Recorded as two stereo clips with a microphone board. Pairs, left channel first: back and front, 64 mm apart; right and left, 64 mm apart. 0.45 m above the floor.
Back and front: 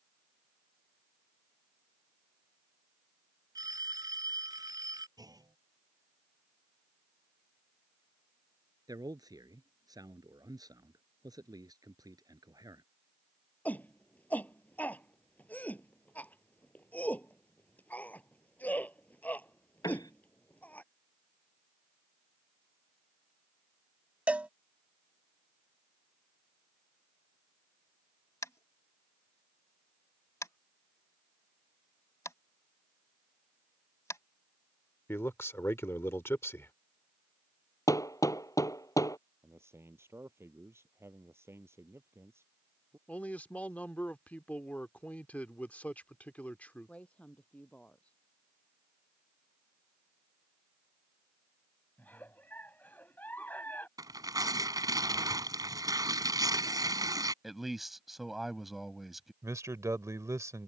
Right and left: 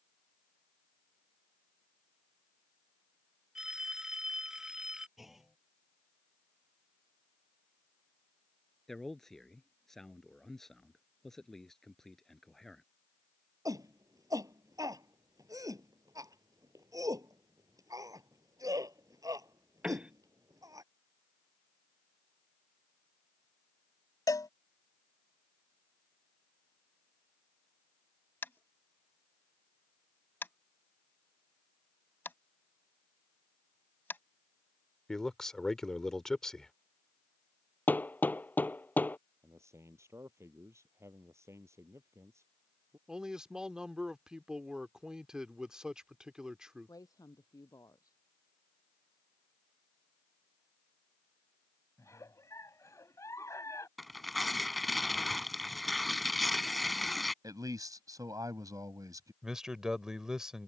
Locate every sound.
3.5 s a phone ringing: 10° left
5.2 s a clunk: 5° left
8.9 s a man speaking: 5° right
13.7 s a shout: 115° left
19.8 s a piano: 165° left
24.3 s a cowbell: 70° right
28.4 s tapping: 145° right
35.1 s a man speaking: 170° right
37.9 s hammering: 150° right
39.4 s a man speaking: 50° left
43.1 s a man speaking: 155° left
46.9 s a woman speaking: 110° right
52.0 s a giggle: 120° right
54.0 s tearing paper: straight ahead
57.4 s a man speaking: 85° left
59.4 s a man speaking: 10° left